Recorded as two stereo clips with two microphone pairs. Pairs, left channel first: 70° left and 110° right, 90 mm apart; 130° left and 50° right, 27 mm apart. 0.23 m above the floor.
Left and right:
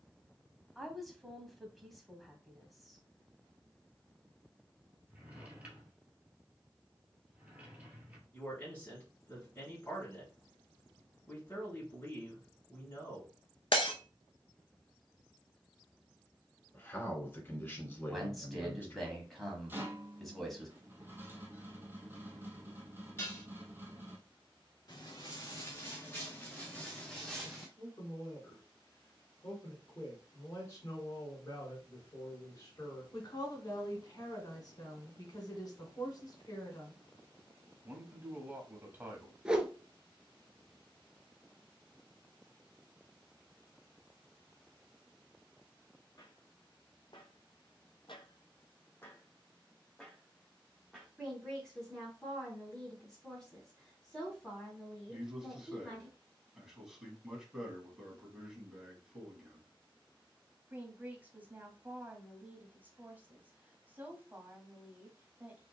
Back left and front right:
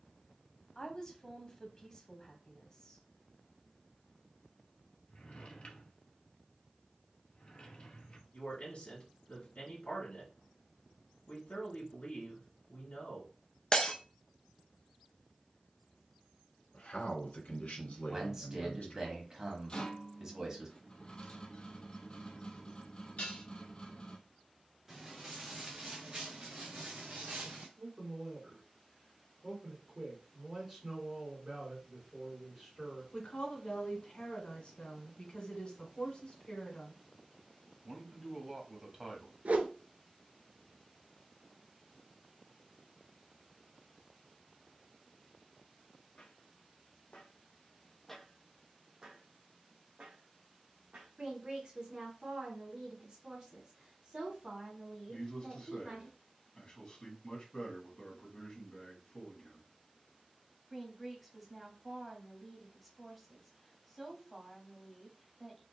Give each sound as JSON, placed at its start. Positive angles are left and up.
{"t": 0.8, "sound": "a woman speaking", "azimuth_deg": 155, "distance_m": 1.0}
{"t": 5.1, "sound": "a drawer", "azimuth_deg": 175, "distance_m": 1.4}
{"t": 8.3, "sound": "a man speaking", "azimuth_deg": 130, "distance_m": 1.7}
{"t": 13.7, "sound": "breaking glass", "azimuth_deg": 70, "distance_m": 0.8}
{"t": 16.7, "sound": "a man speaking", "azimuth_deg": 130, "distance_m": 2.0}
{"t": 18.1, "sound": "a man speaking", "azimuth_deg": -15, "distance_m": 1.3}
{"t": 19.7, "sound": "a rattle", "azimuth_deg": 180, "distance_m": 1.1}
{"t": 23.2, "sound": "dishes clattering", "azimuth_deg": 130, "distance_m": 1.8}
{"t": 24.9, "sound": "footsteps", "azimuth_deg": 25, "distance_m": 1.9}
{"t": 27.8, "sound": "a man speaking", "azimuth_deg": 15, "distance_m": 2.5}
{"t": 33.1, "sound": "a woman speaking", "azimuth_deg": 95, "distance_m": 1.6}
{"t": 37.8, "sound": "a man speaking", "azimuth_deg": -95, "distance_m": 1.0}
{"t": 39.5, "sound": "a whoosh", "azimuth_deg": -30, "distance_m": 0.6}
{"t": 46.2, "sound": "footsteps", "azimuth_deg": 115, "distance_m": 1.2}
{"t": 51.2, "sound": "a woman speaking", "azimuth_deg": -10, "distance_m": 1.8}
{"t": 55.1, "sound": "a man speaking", "azimuth_deg": 165, "distance_m": 1.5}
{"t": 60.7, "sound": "a woman speaking", "azimuth_deg": -140, "distance_m": 1.1}